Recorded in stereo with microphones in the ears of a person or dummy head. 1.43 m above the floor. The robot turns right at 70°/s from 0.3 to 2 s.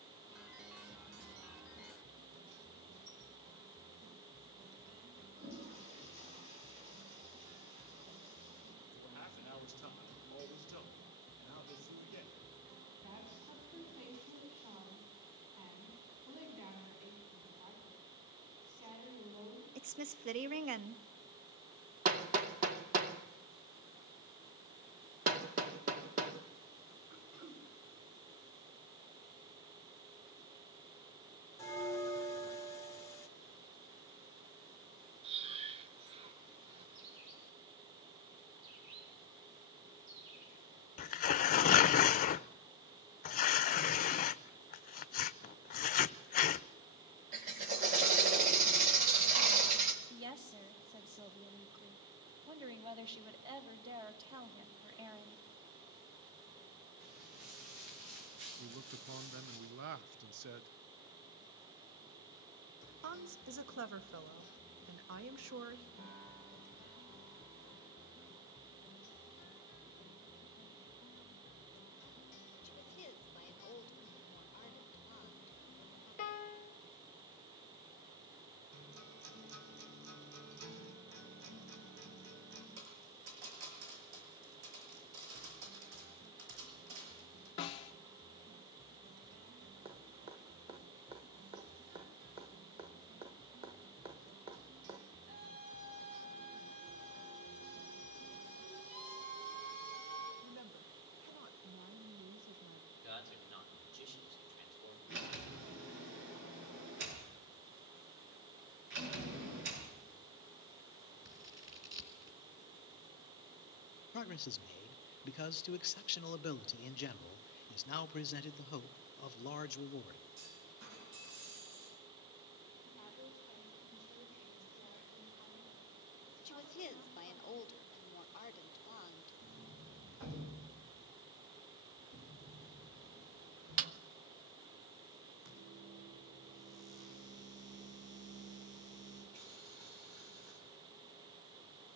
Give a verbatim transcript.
For half an hour's time, all was done, and now go through again. That's after placing the charm and pulling down the egg from the bottom. Scatter the load. It's Miss Flitty-Ringen. Yes, sir, said Sylvia meekly, wondering whether she would ever dare tell him her errand. We looked upon them and we laughed and said, Hans is a clever fellow, and I am sure he... which was his by an older, more ardent Hans. Gods are not magicians who transform themselves. Progress is made because to exceptional ability in general is now presented the hope of large reward. Which was his by an older and more ardent bond.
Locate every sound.
3.1 s a squeak: 30° right (ahead or behind), 4 m
5.4 s a toilet flushing: 30° right (ahead or behind), 6.5 m
8.8 s a man speaking: 85° right, 4 m
13.0 s a woman speaking: 35° right (ahead or behind), 4.5 m
19.8 s a woman speaking: 40° right (ahead or behind), 0.7 m
22.1 s hammering: 45° right (ahead or behind), 2.5 m
27.1 s throat clearing: 50° right (ahead or behind), 4 m
31.6 s a bell: 15° left (ahead or behind), 1.5 m
35.2 s breathing: 30° right (ahead or behind), 0.8 m
37.0 s a bird: 70° right (ahead or behind), 5 m
41.0 s tearing paper: 40° left (ahead or behind), 0.6 m
47.3 s a drill: 40° right (ahead or behind), 3.5 m
50.1 s a woman speaking: 20° right (ahead or behind), 2.5 m
57.0 s footsteps: 70° right (ahead or behind), 6.5 m; by 59.6 s 75° right (ahead or behind), 5.5 m
58.6 s a man speaking: 55° right (ahead or behind), 0.6 m
63.0 s a woman speaking: 70° right (ahead or behind), 1.1 m
66.0 s a piano: 60° right (ahead or behind), 6.5 m
72.6 s a woman speaking: 40° left (ahead or behind), 1.8 m
76.2 s a piano: 35° left (ahead or behind), 1.1 m
78.7 s a guitar: 90° right, 4.5 m
82.8 s a dropped coin: 75° right (ahead or behind), 8 m
87.6 s a snare drum: 30° left (ahead or behind), 0.7 m
89.8 s dripping: 25° right (ahead or behind), 1.4 m
95.3 s a scream: 40° right (ahead or behind), 4 m
100.4 s a woman speaking: 75° right (ahead or behind), 1.0 m
103.0 s a man speaking: 75° right (ahead or behind), 5.5 m
105.1 s a sliding door: 75° right (ahead or behind), 8.5 m
111.2 s scissors: 15° right (ahead or behind), 2.0 m
114.1 s a man speaking: 55° left (ahead or behind), 0.7 m
120.4 s a clunk: 80° right, 9.5 m
122.8 s a woman speaking: 85° right, 5 m
126.5 s a woman speaking: 45° left (ahead or behind), 1.0 m
129.4 s a sliding door: 75° right (ahead or behind), 7 m
133.8 s a snare drum: 40° right (ahead or behind), 0.8 m
135.4 s a microwave: 60° right (ahead or behind), 8 m
139.3 s boiling: 80° right, 7.5 m